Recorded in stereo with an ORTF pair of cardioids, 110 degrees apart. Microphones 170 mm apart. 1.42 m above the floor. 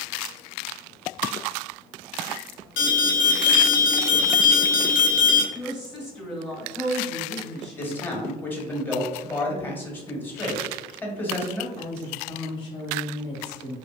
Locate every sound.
2.8 s an alarm: 60° left, 0.8 m
5.5 s a woman speaking: 20° left, 1.0 m
7.8 s a man speaking: 10° left, 1.0 m
11.8 s a woman speaking: 25° left, 0.9 m